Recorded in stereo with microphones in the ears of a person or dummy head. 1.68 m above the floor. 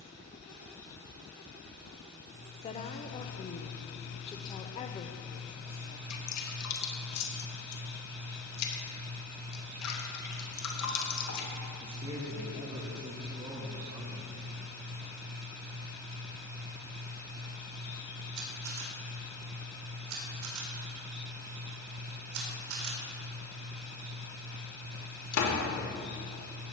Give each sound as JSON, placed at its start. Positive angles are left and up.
{"t": 2.6, "sound": "a woman speaking", "side_deg": 30, "distance_m": 0.7}
{"t": 6.1, "sound": "dripping", "side_deg": 80, "distance_m": 2.5}
{"t": 11.8, "sound": "a man speaking", "side_deg": -20, "distance_m": 2.5}
{"t": 18.4, "sound": "a camera shutter", "side_deg": -75, "distance_m": 4.0}
{"t": 25.3, "sound": "a door slam", "side_deg": 75, "distance_m": 3.0}